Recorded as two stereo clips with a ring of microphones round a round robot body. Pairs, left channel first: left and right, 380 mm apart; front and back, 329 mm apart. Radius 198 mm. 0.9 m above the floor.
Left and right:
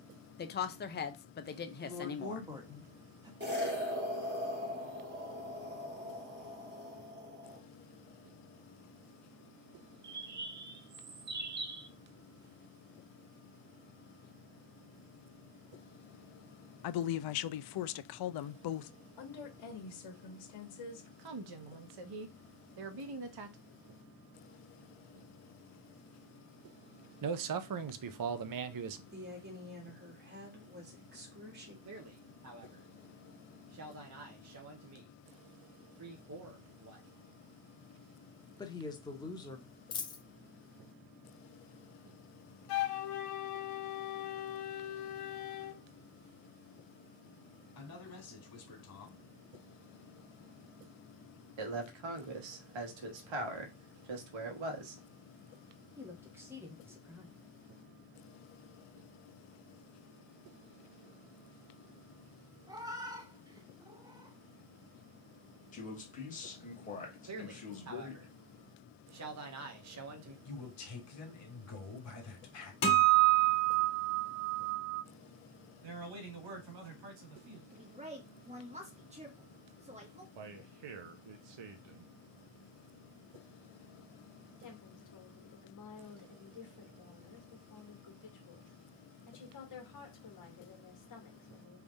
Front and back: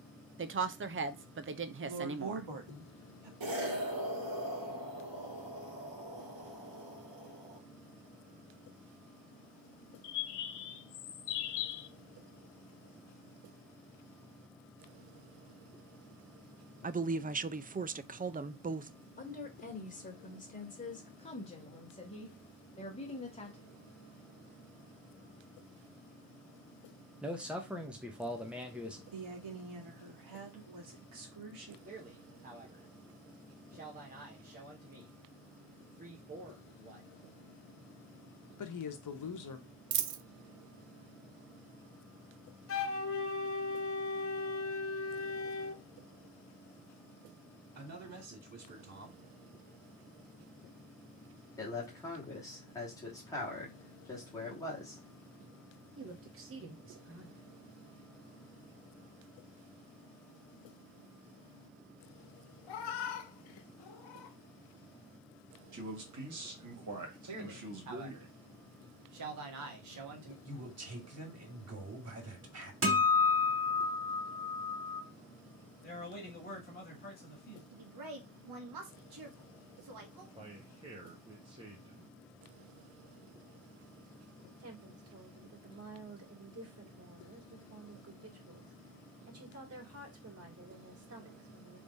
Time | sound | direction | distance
0.4 | a woman speaking | 145° left | 0.7 m
1.9 | a woman speaking | 170° right | 1.6 m
3.4 | an explosion | 155° right | 2 m
10.0 | a bird | 25° right | 0.5 m
16.8 | a woman speaking | 115° left | 0.6 m
19.2 | a woman speaking | 65° left | 1.4 m
21.2 | a woman speaking | 75° right | 1.0 m
27.2 | a man speaking | 95° right | 0.6 m
29.1 | a woman speaking | 155° right | 1.9 m
31.9 | a man speaking | 125° right | 0.9 m
38.6 | a woman speaking | 10° left | 1.1 m
39.9 | a dropped coin | 170° left | 0.6 m
42.7 | a flute | 55° left | 0.8 m
47.8 | a man speaking | 135° left | 2.5 m
51.6 | a man speaking | 80° right | 1.4 m
56.0 | a woman speaking | 170° right | 1.0 m
62.7 | a cat meowing | 10° right | 0.5 m
65.7 | a man speaking | 160° left | 2 m
67.3 | a man speaking | 140° right | 1.0 m
70.5 | a man speaking | 140° left | 2 m
72.8 | a guitar | 130° left | 2.5 m
75.8 | a man speaking | 65° right | 2 m
77.7 | a woman speaking | 160° right | 1.6 m
80.3 | a man speaking | 100° right | 0.8 m
84.6 | a woman speaking | 135° left | 2 m